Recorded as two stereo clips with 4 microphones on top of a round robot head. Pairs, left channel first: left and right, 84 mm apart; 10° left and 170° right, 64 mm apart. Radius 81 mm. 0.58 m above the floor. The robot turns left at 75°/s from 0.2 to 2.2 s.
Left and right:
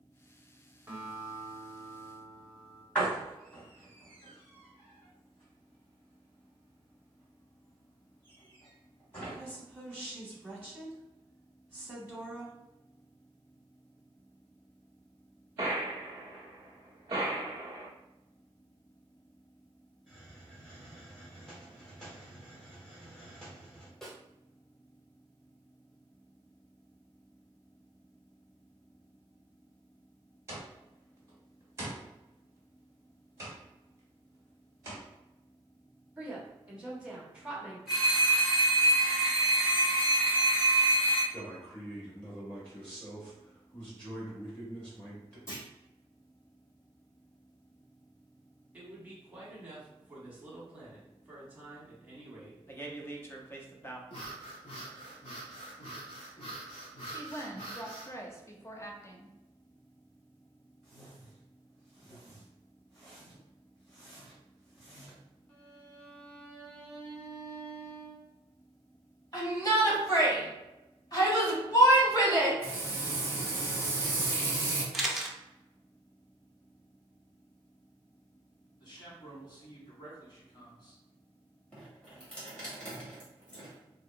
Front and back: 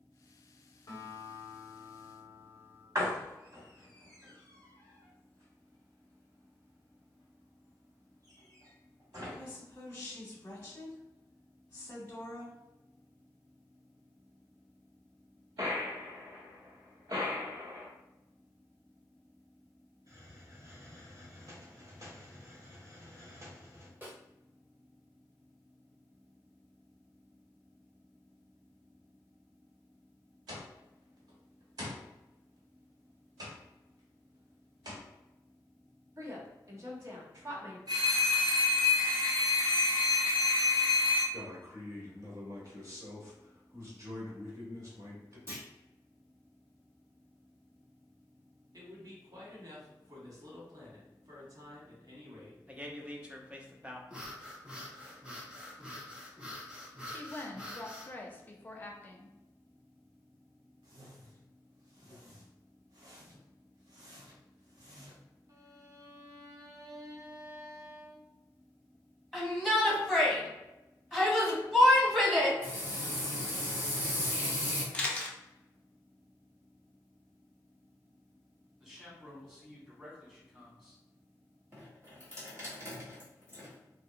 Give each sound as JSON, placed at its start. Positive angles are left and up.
{"t": 0.9, "sound": "a guitar", "azimuth_deg": -20, "distance_m": 0.9}
{"t": 3.0, "sound": "a door slam", "azimuth_deg": 165, "distance_m": 1.7}
{"t": 9.4, "sound": "a woman speaking", "azimuth_deg": -25, "distance_m": 1.1}
{"t": 15.6, "sound": "a gunshot", "azimuth_deg": -140, "distance_m": 0.7}
{"t": 20.1, "sound": "a hiss", "azimuth_deg": 170, "distance_m": 1.2}
{"t": 24.0, "sound": "a snare drum", "azimuth_deg": 170, "distance_m": 1.1}
{"t": 30.5, "sound": "an alarm clock", "azimuth_deg": -150, "distance_m": 0.9}
{"t": 36.2, "sound": "a woman speaking", "azimuth_deg": -160, "distance_m": 1.1}
{"t": 37.9, "sound": "a phone ringing", "azimuth_deg": 180, "distance_m": 0.7}
{"t": 41.3, "sound": "a man speaking", "azimuth_deg": 165, "distance_m": 1.6}
{"t": 45.5, "sound": "a clunk", "azimuth_deg": 145, "distance_m": 1.7}
{"t": 48.7, "sound": "a man speaking", "azimuth_deg": -160, "distance_m": 1.2}
{"t": 52.7, "sound": "a man speaking", "azimuth_deg": 130, "distance_m": 0.7}
{"t": 54.1, "sound": "breathing", "azimuth_deg": 115, "distance_m": 0.6}
{"t": 57.1, "sound": "a woman speaking", "azimuth_deg": 55, "distance_m": 0.7}
{"t": 60.8, "sound": "a whoosh", "azimuth_deg": 180, "distance_m": 0.9}
{"t": 65.5, "sound": "a violin", "azimuth_deg": 165, "distance_m": 0.7}
{"t": 69.3, "sound": "a shout", "azimuth_deg": 105, "distance_m": 1.6}
{"t": 72.6, "sound": "frying", "azimuth_deg": -135, "distance_m": 1.1}
{"t": 74.9, "sound": "a camera shutter", "azimuth_deg": -5, "distance_m": 0.7}
{"t": 78.8, "sound": "a man speaking", "azimuth_deg": 110, "distance_m": 1.8}
{"t": 81.7, "sound": "dripping", "azimuth_deg": 165, "distance_m": 1.8}